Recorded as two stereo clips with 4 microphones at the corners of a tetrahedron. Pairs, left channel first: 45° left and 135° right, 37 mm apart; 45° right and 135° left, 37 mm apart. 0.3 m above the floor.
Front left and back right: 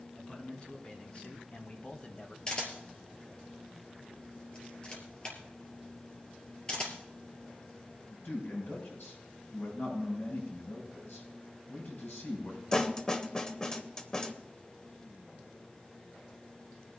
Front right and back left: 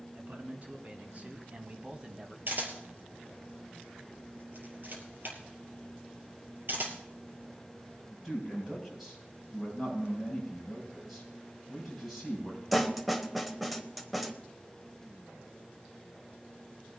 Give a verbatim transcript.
I put him into a bathing suit, and we both endeavored. Duke and Duchess, who had not known anything about this, waited to see what...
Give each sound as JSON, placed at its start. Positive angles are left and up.
{"t": 0.1, "sound": "a man speaking", "azimuth_deg": 100, "distance_m": 3.0}
{"t": 2.5, "sound": "a camera shutter", "azimuth_deg": 105, "distance_m": 3.0}
{"t": 8.1, "sound": "a man speaking", "azimuth_deg": 45, "distance_m": 6.5}
{"t": 12.7, "sound": "a snare drum", "azimuth_deg": 45, "distance_m": 0.9}